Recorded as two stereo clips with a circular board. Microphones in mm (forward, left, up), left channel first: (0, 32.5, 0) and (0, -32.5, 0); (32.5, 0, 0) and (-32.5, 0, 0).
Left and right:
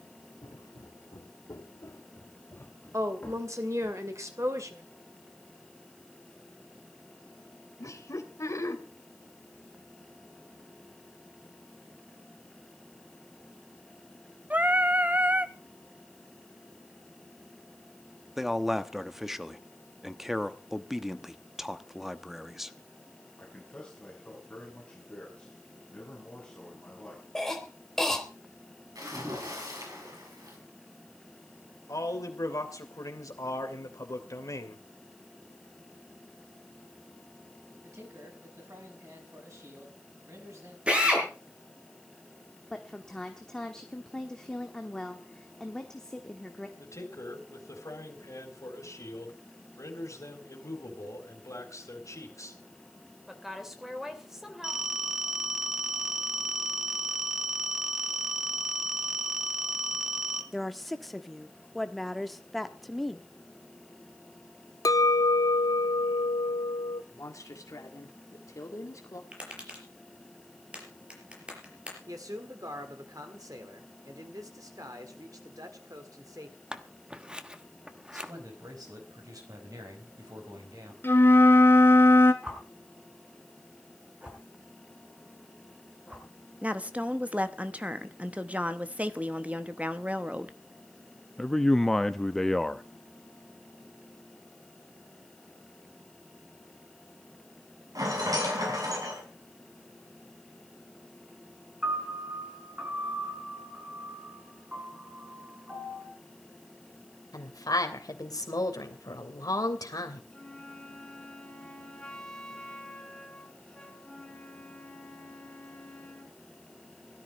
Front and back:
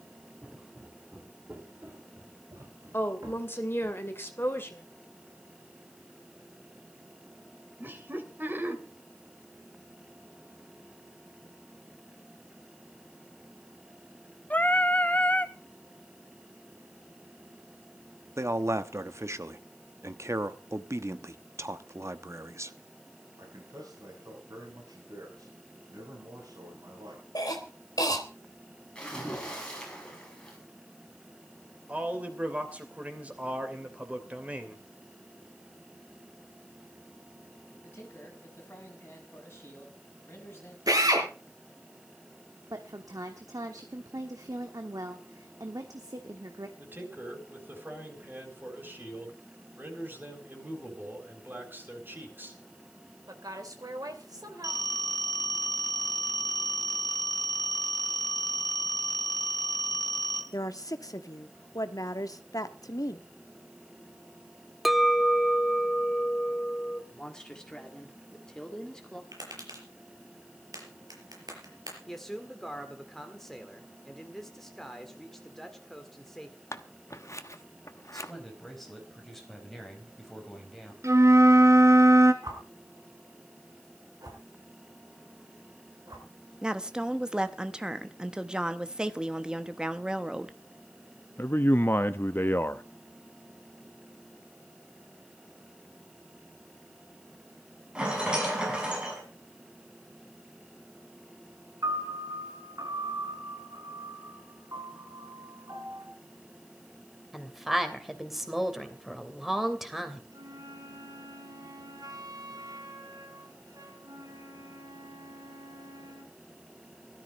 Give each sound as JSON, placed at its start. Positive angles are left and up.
{"t": 0.4, "sound": "footsteps", "azimuth_deg": 95, "distance_m": 4.0}
{"t": 2.9, "sound": "a woman speaking", "azimuth_deg": -55, "distance_m": 2.5}
{"t": 7.8, "sound": "laughter", "azimuth_deg": 125, "distance_m": 3.0}
{"t": 14.5, "sound": "singing", "azimuth_deg": -45, "distance_m": 0.6}
{"t": 18.4, "sound": "a man speaking", "azimuth_deg": -170, "distance_m": 1.0}
{"t": 23.4, "sound": "a man speaking", "azimuth_deg": 165, "distance_m": 5.0}
{"t": 27.4, "sound": "a cough", "azimuth_deg": 5, "distance_m": 3.0}
{"t": 28.9, "sound": "a splash", "azimuth_deg": -75, "distance_m": 6.5}
{"t": 31.9, "sound": "a man speaking", "azimuth_deg": 115, "distance_m": 3.0}
{"t": 37.8, "sound": "a man speaking", "azimuth_deg": -55, "distance_m": 4.5}
{"t": 40.9, "sound": "a drill", "azimuth_deg": -160, "distance_m": 4.5}
{"t": 42.7, "sound": "a woman speaking", "azimuth_deg": 170, "distance_m": 1.3}
{"t": 46.8, "sound": "a man speaking", "azimuth_deg": 125, "distance_m": 4.0}
{"t": 53.3, "sound": "a woman speaking", "azimuth_deg": -175, "distance_m": 3.0}
{"t": 54.6, "sound": "a phone ringing", "azimuth_deg": -10, "distance_m": 2.5}
{"t": 60.5, "sound": "a woman speaking", "azimuth_deg": 0, "distance_m": 1.2}
{"t": 64.8, "sound": "a clink", "azimuth_deg": 90, "distance_m": 0.8}
{"t": 67.1, "sound": "a man speaking", "azimuth_deg": 80, "distance_m": 2.0}
{"t": 69.3, "sound": "tapping", "azimuth_deg": -160, "distance_m": 5.0}
{"t": 72.1, "sound": "a man speaking", "azimuth_deg": -85, "distance_m": 1.7}
{"t": 76.7, "sound": "scissors", "azimuth_deg": -20, "distance_m": 1.1}
{"t": 78.1, "sound": "a man speaking", "azimuth_deg": -85, "distance_m": 5.0}
{"t": 81.0, "sound": "a flute", "azimuth_deg": 145, "distance_m": 1.6}
{"t": 82.4, "sound": "a whoosh", "azimuth_deg": -160, "distance_m": 5.5}
{"t": 86.6, "sound": "a woman speaking", "azimuth_deg": -120, "distance_m": 0.9}
{"t": 91.4, "sound": "a man speaking", "azimuth_deg": 10, "distance_m": 0.5}
{"t": 98.0, "sound": "a rattle", "azimuth_deg": -105, "distance_m": 6.5}
{"t": 101.8, "sound": "a piano", "azimuth_deg": -155, "distance_m": 6.0}
{"t": 107.3, "sound": "a woman speaking", "azimuth_deg": 95, "distance_m": 2.5}
{"t": 110.3, "sound": "a flute", "azimuth_deg": 170, "distance_m": 3.0}